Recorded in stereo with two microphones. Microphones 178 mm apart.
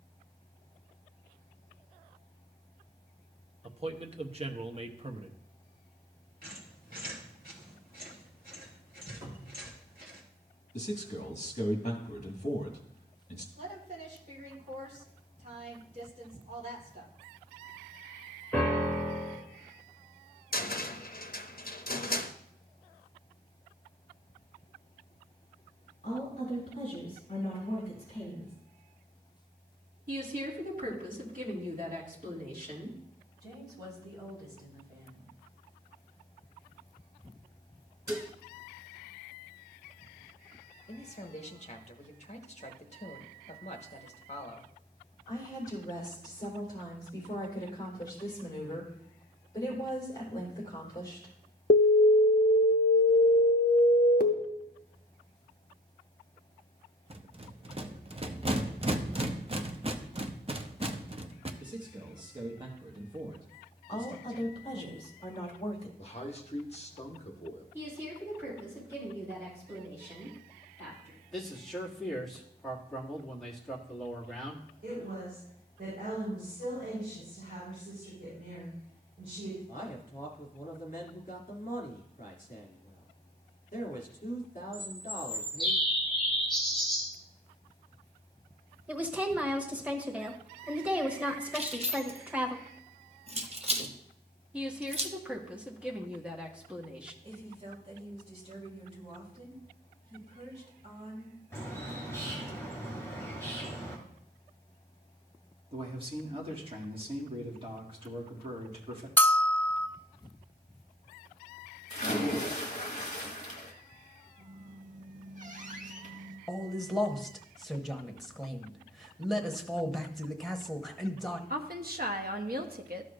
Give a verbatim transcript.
Appointment of general made permanent. The six girls scurried backward and forward. Let him finish figuring course, time, distance, all that stuff. All other pleasures are not worth its pains. He is here for the purpose of giving you that explanation. James was the oldest in the family. In this foundation chapter, we have tried to strike the tone of much that is to follow. I had to rest several times before I could accomplish this maneuver, but it was at length accomplished. The six girls scurried backward and forward. All other pleasures are not worth it. The High Street stunk of oil. He is here for the purpose of giving you that explanation after. This is sure fierce, Park grumbled when they struck the lower ground. It was that Ellen was still anxious to have her sister get near, and she... I have talked with one of the men who got the money, cried Samuel. There was two thousand dollars paid. It was ten miles to Spencervale, and the day was not especially pleasant for travel. He is here for the purpose of giving you that explanation. If he felt that he was disturbing you too often, he perched on... Though I have seen others train the same breed of dogs to work a bird to perfect... All is lost, Sir John exclaimed. Let us fall back to the castle and die. Often shy on meal ticket,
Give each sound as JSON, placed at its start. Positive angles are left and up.
{"t": 3.6, "sound": "a man speaking", "side_deg": -35, "distance_m": 0.8}
{"t": 6.4, "sound": "a squeak", "side_deg": -55, "distance_m": 1.9}
{"t": 9.2, "sound": "a cupboard door", "side_deg": -15, "distance_m": 2.0}
{"t": 10.7, "sound": "a man speaking", "side_deg": 45, "distance_m": 1.7}
{"t": 13.6, "sound": "a woman speaking", "side_deg": -40, "distance_m": 2.5}
{"t": 18.5, "sound": "a piano", "side_deg": 5, "distance_m": 2.5}
{"t": 20.5, "sound": "a cupboard door", "side_deg": 55, "distance_m": 0.6}
{"t": 26.0, "sound": "a woman speaking", "side_deg": 40, "distance_m": 4.0}
{"t": 30.1, "sound": "a woman speaking", "side_deg": -50, "distance_m": 2.5}
{"t": 33.4, "sound": "a woman speaking", "side_deg": -20, "distance_m": 4.0}
{"t": 38.1, "sound": "dishes clattering", "side_deg": -15, "distance_m": 1.4}
{"t": 40.9, "sound": "a man speaking", "side_deg": 40, "distance_m": 1.1}
{"t": 45.3, "sound": "a woman speaking", "side_deg": 20, "distance_m": 3.0}
{"t": 51.7, "sound": "an alarm", "side_deg": 60, "distance_m": 0.6}
{"t": 57.1, "sound": "a rattle", "side_deg": -35, "distance_m": 0.6}
{"t": 61.6, "sound": "a man speaking", "side_deg": -25, "distance_m": 1.0}
{"t": 63.9, "sound": "a woman speaking", "side_deg": 30, "distance_m": 1.7}
{"t": 66.0, "sound": "a man speaking", "side_deg": 35, "distance_m": 1.3}
{"t": 67.7, "sound": "a woman speaking", "side_deg": -15, "distance_m": 5.5}
{"t": 71.3, "sound": "a man speaking", "side_deg": 0, "distance_m": 1.9}
{"t": 74.8, "sound": "a woman speaking", "side_deg": -55, "distance_m": 5.0}
{"t": 79.7, "sound": "a man speaking", "side_deg": 45, "distance_m": 2.5}
{"t": 84.7, "sound": "a bird", "side_deg": 0, "distance_m": 2.5}
{"t": 88.9, "sound": "a woman speaking", "side_deg": -10, "distance_m": 1.0}
{"t": 91.5, "sound": "keys jangling", "side_deg": -35, "distance_m": 0.7}
{"t": 94.5, "sound": "a woman speaking", "side_deg": -5, "distance_m": 1.3}
{"t": 97.2, "sound": "a woman speaking", "side_deg": -40, "distance_m": 3.5}
{"t": 101.5, "sound": "a bird", "side_deg": 15, "distance_m": 2.0}
{"t": 105.7, "sound": "a man speaking", "side_deg": -30, "distance_m": 2.0}
{"t": 109.2, "sound": "a bell", "side_deg": 10, "distance_m": 0.5}
{"t": 111.9, "sound": "a splash", "side_deg": 45, "distance_m": 1.6}
{"t": 114.4, "sound": "a squeak", "side_deg": -45, "distance_m": 0.8}
{"t": 116.5, "sound": "a man speaking", "side_deg": 0, "distance_m": 0.9}
{"t": 121.5, "sound": "a woman speaking", "side_deg": -60, "distance_m": 0.8}